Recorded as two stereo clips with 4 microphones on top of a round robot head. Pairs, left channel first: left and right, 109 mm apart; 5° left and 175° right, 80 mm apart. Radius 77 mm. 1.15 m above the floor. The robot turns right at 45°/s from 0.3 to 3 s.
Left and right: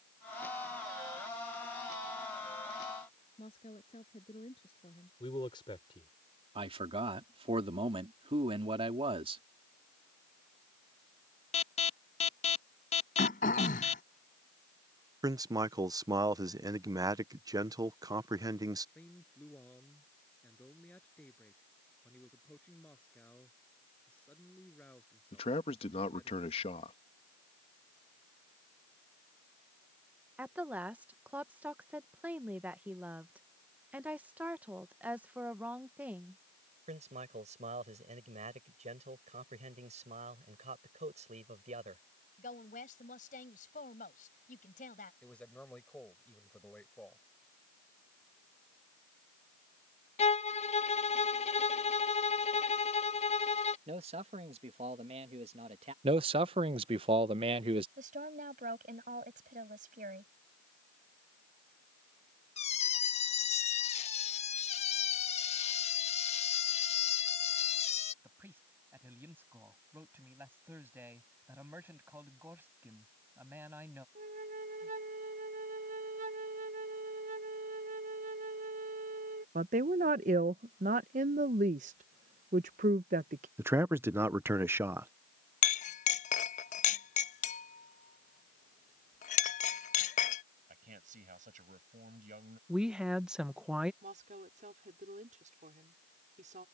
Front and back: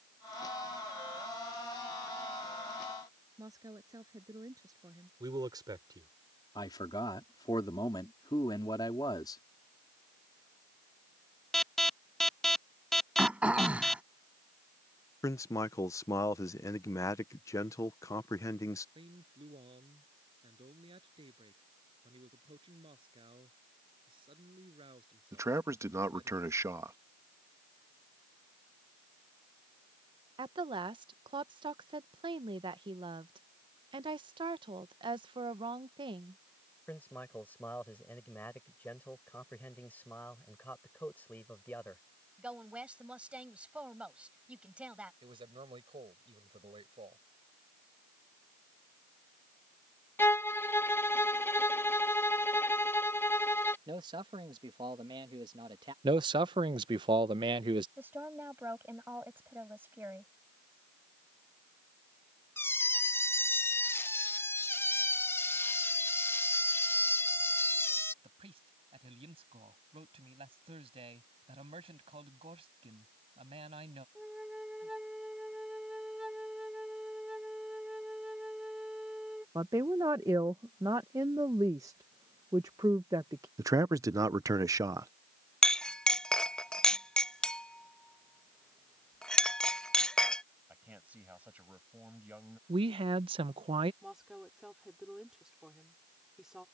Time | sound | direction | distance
3.4 | a woman speaking | 140° left | ?
5.2 | a man speaking | 145° left | ?
6.5 | a man speaking | 55° right | ?
11.5 | an alarm | 90° left | ?
13.2 | throat clearing | 110° left | ?
15.2 | a man speaking | 40° right | ?
18.9 | a man speaking | 170° left | ?
25.3 | a man speaking | 130° left | ?
30.4 | a woman speaking | 165° right | ?
36.9 | a man speaking | 75° right | ?
42.4 | a woman speaking | 110° left | ?
45.2 | a man speaking | 170° left | ?
50.2 | a violin | 70° left | ?
53.9 | a man speaking | 130° right | ?
56.0 | a man speaking | 135° right | ?
58.0 | a woman speaking | 100° right | ?
62.6 | a squeak | 65° left | ?
68.2 | a man speaking | 165° right | ?
74.2 | a flute | 90° right | ?
79.5 | a woman speaking | 115° right | ?
83.6 | a man speaking | 150° right | ?
85.6 | a clink | 85° left | ?
90.7 | a man speaking | 95° right | ?
92.7 | a woman speaking | 175° right | ?
94.0 | a woman speaking | 90° right | ?